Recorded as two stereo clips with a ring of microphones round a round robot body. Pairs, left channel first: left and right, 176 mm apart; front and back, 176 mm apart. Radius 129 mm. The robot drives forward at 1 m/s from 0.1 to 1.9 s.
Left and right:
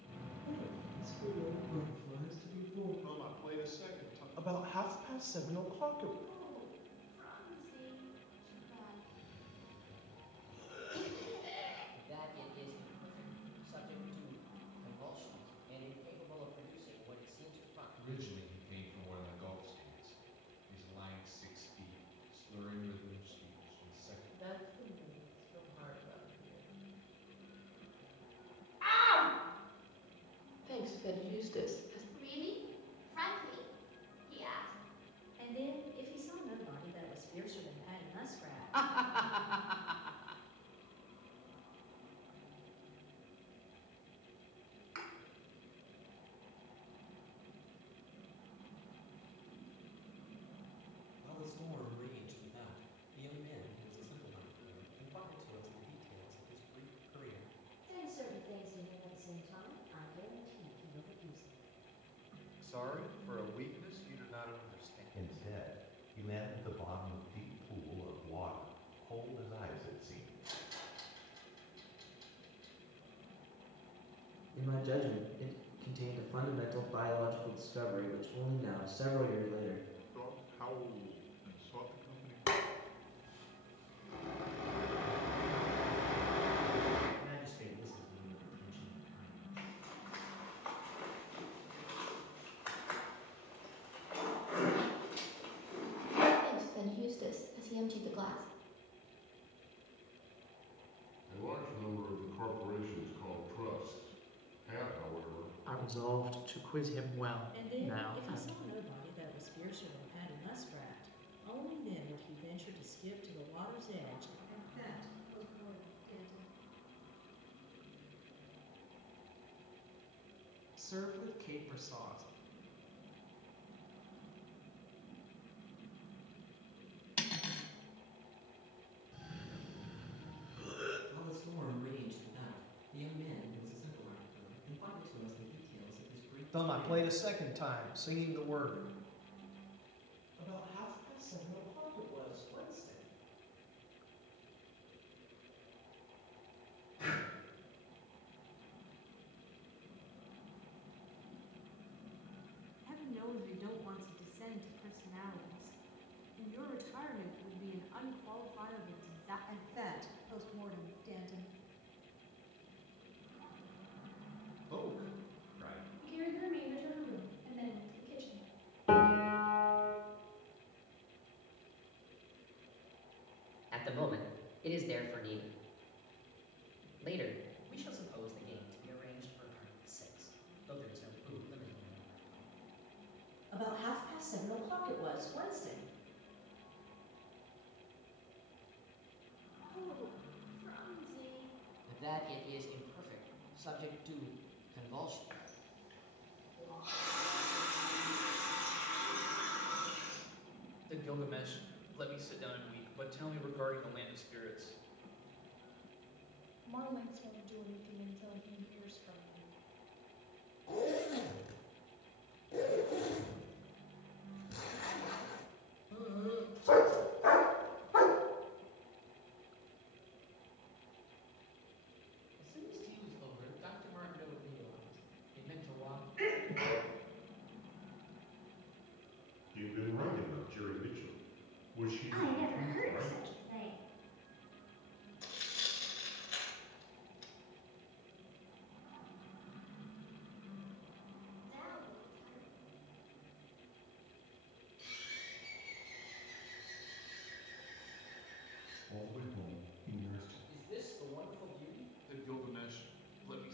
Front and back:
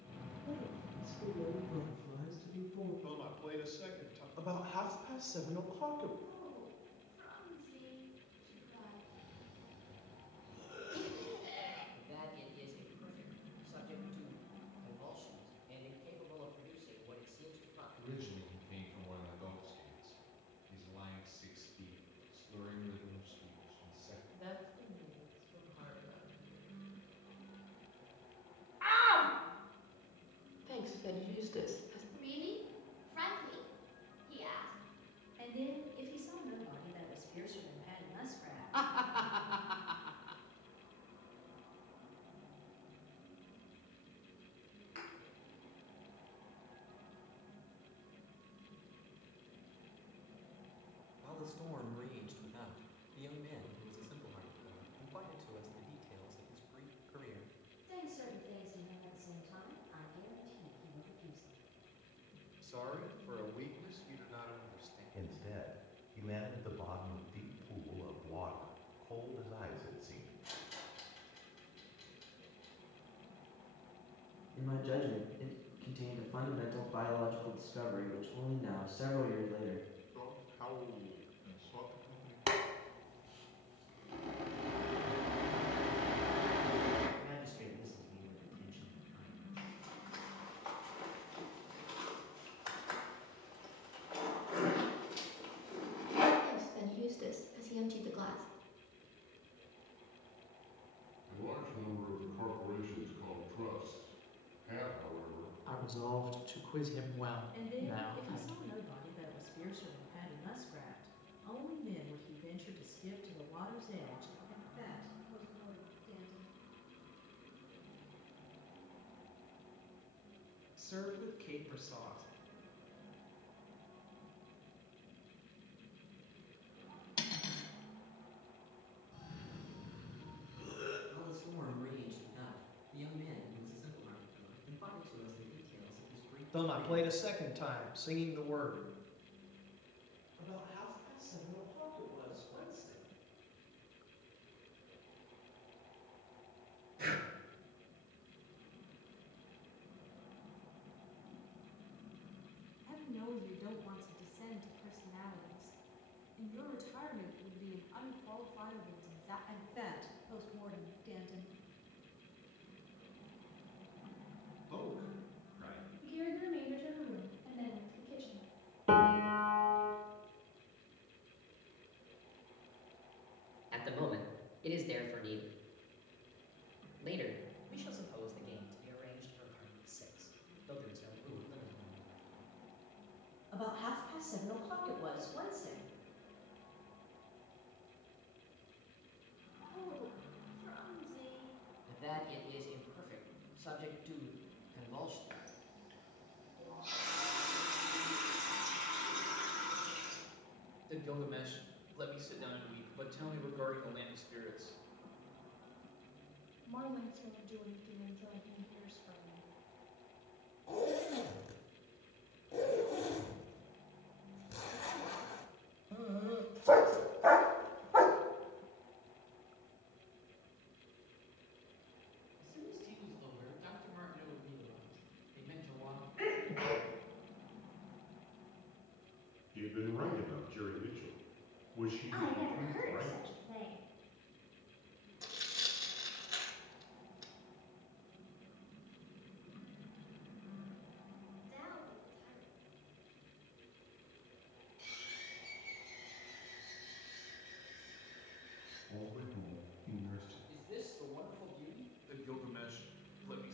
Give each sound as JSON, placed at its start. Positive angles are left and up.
{"t": 0.5, "sound": "a woman speaking", "azimuth_deg": -95, "distance_m": 2.0}
{"t": 3.0, "sound": "a man speaking", "azimuth_deg": 85, "distance_m": 1.3}
{"t": 4.4, "sound": "a woman speaking", "azimuth_deg": -160, "distance_m": 0.9}
{"t": 6.2, "sound": "a woman speaking", "azimuth_deg": 175, "distance_m": 2.5}
{"t": 9.0, "sound": "a cough", "azimuth_deg": 130, "distance_m": 1.6}
{"t": 11.9, "sound": "a man speaking", "azimuth_deg": -145, "distance_m": 1.2}
{"t": 18.0, "sound": "a man speaking", "azimuth_deg": -140, "distance_m": 1.4}
{"t": 24.3, "sound": "a woman speaking", "azimuth_deg": -160, "distance_m": 1.4}
{"t": 28.8, "sound": "a shout", "azimuth_deg": 115, "distance_m": 1.1}
{"t": 30.7, "sound": "a woman speaking", "azimuth_deg": 65, "distance_m": 1.4}
{"t": 32.1, "sound": "a woman speaking", "azimuth_deg": 165, "distance_m": 2.5}
{"t": 35.4, "sound": "a woman speaking", "azimuth_deg": 175, "distance_m": 1.9}
{"t": 38.7, "sound": "laughter", "azimuth_deg": 180, "distance_m": 0.9}
{"t": 45.0, "sound": "a thud", "azimuth_deg": -115, "distance_m": 1.0}
{"t": 51.2, "sound": "a man speaking", "azimuth_deg": 100, "distance_m": 1.3}
{"t": 57.9, "sound": "a woman speaking", "azimuth_deg": -130, "distance_m": 3.0}
{"t": 62.6, "sound": "a man speaking", "azimuth_deg": 170, "distance_m": 0.9}
{"t": 65.1, "sound": "a man speaking", "azimuth_deg": 120, "distance_m": 1.6}
{"t": 70.4, "sound": "a rattle", "azimuth_deg": -95, "distance_m": 1.3}
{"t": 74.5, "sound": "a man speaking", "azimuth_deg": -70, "distance_m": 1.1}
{"t": 80.1, "sound": "a man speaking", "azimuth_deg": 30, "distance_m": 0.8}
{"t": 82.5, "sound": "boiling", "azimuth_deg": 130, "distance_m": 1.6}
{"t": 87.2, "sound": "a man speaking", "azimuth_deg": 170, "distance_m": 1.5}
{"t": 89.6, "sound": "a zipper", "azimuth_deg": 165, "distance_m": 1.6}
{"t": 96.4, "sound": "a woman speaking", "azimuth_deg": -150, "distance_m": 1.2}
{"t": 101.3, "sound": "a man speaking", "azimuth_deg": 155, "distance_m": 3.0}
{"t": 105.7, "sound": "a woman speaking", "azimuth_deg": 15, "distance_m": 0.9}
{"t": 107.5, "sound": "a woman speaking", "azimuth_deg": -75, "distance_m": 1.1}
{"t": 114.5, "sound": "a woman speaking", "azimuth_deg": -95, "distance_m": 2.0}
{"t": 120.8, "sound": "a woman speaking", "azimuth_deg": -105, "distance_m": 1.2}
{"t": 127.2, "sound": "cutlery clinking", "azimuth_deg": 20, "distance_m": 0.7}
{"t": 129.1, "sound": "a cough", "azimuth_deg": -10, "distance_m": 0.9}
{"t": 131.1, "sound": "a man speaking", "azimuth_deg": -150, "distance_m": 3.0}
{"t": 136.5, "sound": "a man speaking", "azimuth_deg": -90, "distance_m": 0.8}
{"t": 140.4, "sound": "a woman speaking", "azimuth_deg": -155, "distance_m": 2.0}
{"t": 147.0, "sound": "breathing", "azimuth_deg": 155, "distance_m": 0.6}
{"t": 152.9, "sound": "a woman speaking", "azimuth_deg": -35, "distance_m": 0.8}
{"t": 159.5, "sound": "a woman speaking", "azimuth_deg": -70, "distance_m": 0.8}
{"t": 164.7, "sound": "a man speaking", "azimuth_deg": -90, "distance_m": 1.3}
{"t": 166.0, "sound": "a woman speaking", "azimuth_deg": -115, "distance_m": 2.5}
{"t": 168.9, "sound": "a piano", "azimuth_deg": 140, "distance_m": 1.0}
{"t": 173.7, "sound": "a man speaking", "azimuth_deg": 150, "distance_m": 1.1}
{"t": 177.7, "sound": "a man speaking", "azimuth_deg": 145, "distance_m": 1.5}
{"t": 183.5, "sound": "a woman speaking", "azimuth_deg": -120, "distance_m": 2.0}
{"t": 189.7, "sound": "a woman speaking", "azimuth_deg": 50, "distance_m": 1.3}
{"t": 191.9, "sound": "a man speaking", "azimuth_deg": -70, "distance_m": 0.8}
{"t": 195.3, "sound": "a running tap", "azimuth_deg": 165, "distance_m": 0.9}
{"t": 200.9, "sound": "a man speaking", "azimuth_deg": 140, "distance_m": 1.1}
{"t": 206.7, "sound": "a woman speaking", "azimuth_deg": -130, "distance_m": 1.2}
{"t": 210.7, "sound": "a zipper", "azimuth_deg": 60, "distance_m": 0.7}
{"t": 215.9, "sound": "a dog barking", "azimuth_deg": 105, "distance_m": 0.7}
{"t": 222.4, "sound": "a man speaking", "azimuth_deg": -170, "distance_m": 1.6}
{"t": 226.2, "sound": "a sneeze", "azimuth_deg": -100, "distance_m": 1.5}
{"t": 229.5, "sound": "a man speaking", "azimuth_deg": -120, "distance_m": 2.5}
{"t": 232.1, "sound": "a woman speaking", "azimuth_deg": -115, "distance_m": 2.5}
{"t": 235.2, "sound": "tearing paper", "azimuth_deg": 110, "distance_m": 0.9}
{"t": 241.4, "sound": "a woman speaking", "azimuth_deg": -170, "distance_m": 2.0}
{"t": 244.8, "sound": "a bird", "azimuth_deg": 155, "distance_m": 3.0}
{"t": 248.9, "sound": "a man speaking", "azimuth_deg": -130, "distance_m": 3.0}
{"t": 250.5, "sound": "a man speaking", "azimuth_deg": 135, "distance_m": 1.4}
{"t": 252.1, "sound": "a man speaking", "azimuth_deg": 55, "distance_m": 0.9}